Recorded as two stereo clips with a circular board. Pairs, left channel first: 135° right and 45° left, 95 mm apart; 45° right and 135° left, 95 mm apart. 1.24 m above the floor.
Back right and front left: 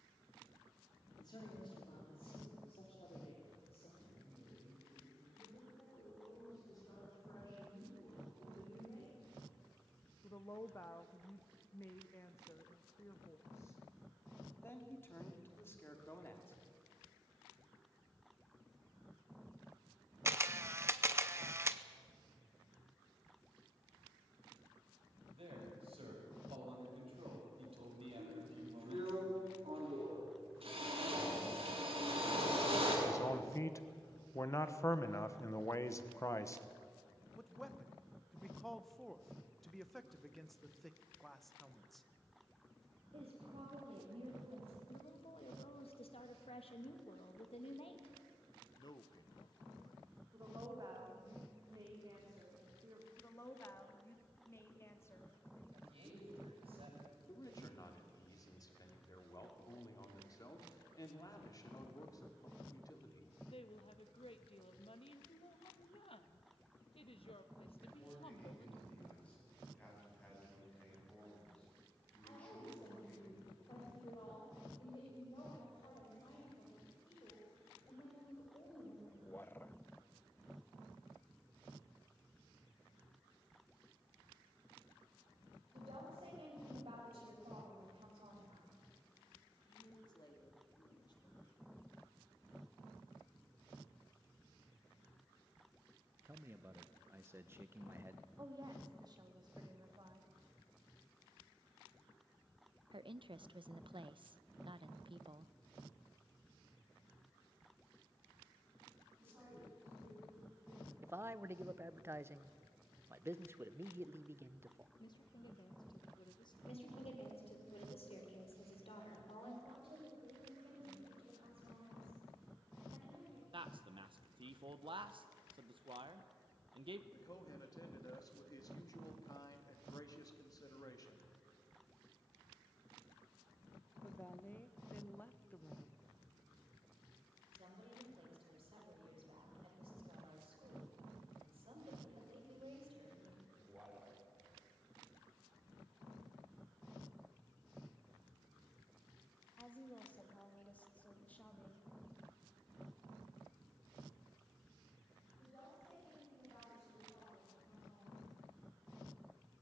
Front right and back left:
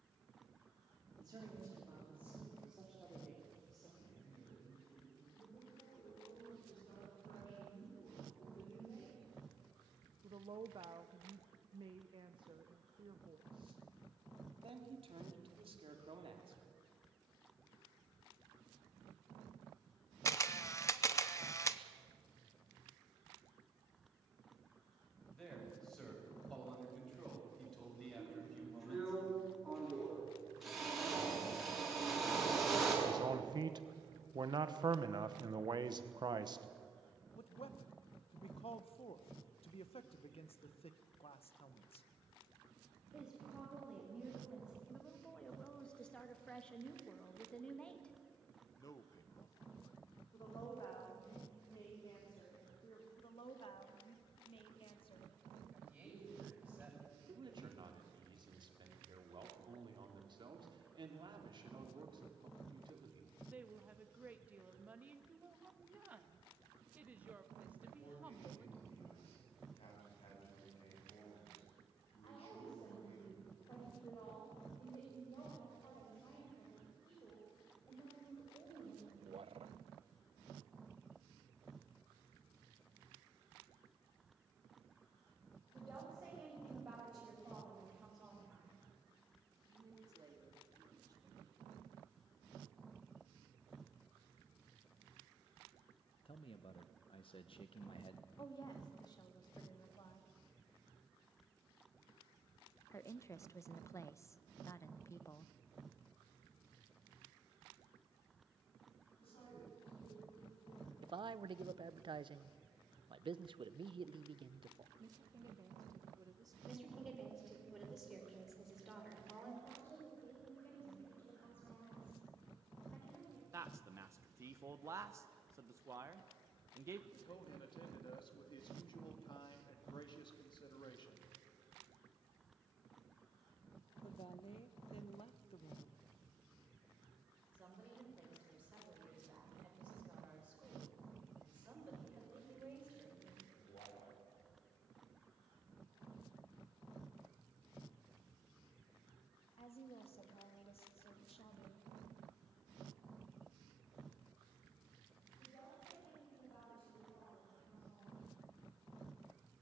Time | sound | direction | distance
1.2 | a man speaking | straight behind | 3 m
4.0 | a man speaking | 35° right | 8 m
5.3 | a woman speaking | 85° right | 5 m
10.2 | a woman speaking | 165° left | 0.7 m
14.6 | a man speaking | 160° left | 2.5 m
20.2 | a camera shutter | 5° right | 0.7 m
25.3 | a man speaking | 40° left | 7 m
28.2 | a drill | 45° left | 7.5 m
33.0 | a man speaking | 170° left | 1.1 m
37.4 | a man speaking | 50° right | 0.9 m
43.1 | a woman speaking | 50° left | 3 m
44.9 | a woman speaking | 125° right | 2 m
48.8 | a man speaking | 95° right | 1.0 m
50.3 | a woman speaking | straight ahead | 2.5 m
53.2 | a woman speaking | 75° right | 1.9 m
55.7 | a man speaking | 55° left | 8.5 m
57.3 | a man speaking | 175° left | 2.5 m
63.5 | a woman speaking | 150° right | 1.3 m
67.8 | a man speaking | 60° right | 8.5 m
72.2 | a woman speaking | 95° right | 5 m
79.1 | a man speaking | 155° left | 0.5 m
85.7 | a woman speaking | 55° left | 5.5 m
89.5 | a woman speaking | 175° right | 3 m
96.2 | a man speaking | 20° right | 0.7 m
98.4 | a woman speaking | straight ahead | 2 m
102.9 | a woman speaking | 15° left | 0.6 m
109.2 | a woman speaking | 20° right | 9 m
111.0 | a man speaking | 110° left | 0.6 m
115.0 | a woman speaking | 175° right | 1.2 m
116.7 | a woman speaking | 140° right | 4.5 m
119.6 | a woman speaking | 20° left | 6.5 m
123.5 | a man speaking | 75° left | 0.8 m
127.1 | a man speaking | 85° right | 1.9 m
134.0 | a woman speaking | 65° right | 0.8 m
137.5 | a woman speaking | 60° left | 6 m
143.6 | a man speaking | 30° right | 4.5 m
149.6 | a woman speaking | 60° right | 1.7 m
155.4 | a woman speaking | 70° right | 7.5 m